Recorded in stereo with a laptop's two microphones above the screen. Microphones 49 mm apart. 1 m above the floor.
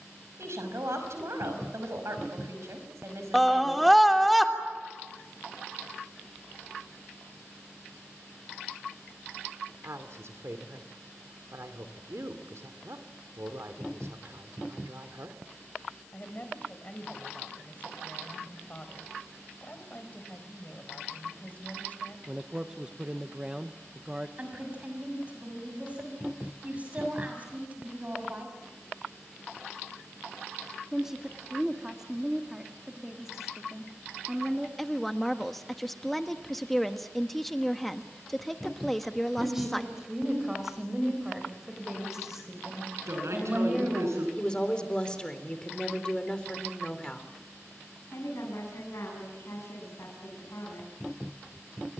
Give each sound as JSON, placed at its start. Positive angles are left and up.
{"t": 0.4, "sound": "a woman speaking", "side_deg": -75, "distance_m": 5.5}
{"t": 3.3, "sound": "a scream", "side_deg": 0, "distance_m": 3.0}
{"t": 9.8, "sound": "a woman speaking", "side_deg": -75, "distance_m": 2.5}
{"t": 16.1, "sound": "a woman speaking", "side_deg": 35, "distance_m": 4.5}
{"t": 22.3, "sound": "a man speaking", "side_deg": -20, "distance_m": 0.9}
{"t": 24.4, "sound": "a woman speaking", "side_deg": -30, "distance_m": 6.0}
{"t": 30.9, "sound": "a woman speaking", "side_deg": -10, "distance_m": 2.5}
{"t": 34.8, "sound": "a woman speaking", "side_deg": 5, "distance_m": 1.3}
{"t": 39.4, "sound": "a woman speaking", "side_deg": -5, "distance_m": 5.0}
{"t": 43.1, "sound": "a woman speaking", "side_deg": -80, "distance_m": 9.0}
{"t": 44.4, "sound": "a woman speaking", "side_deg": 20, "distance_m": 3.5}
{"t": 48.1, "sound": "a woman speaking", "side_deg": 75, "distance_m": 7.0}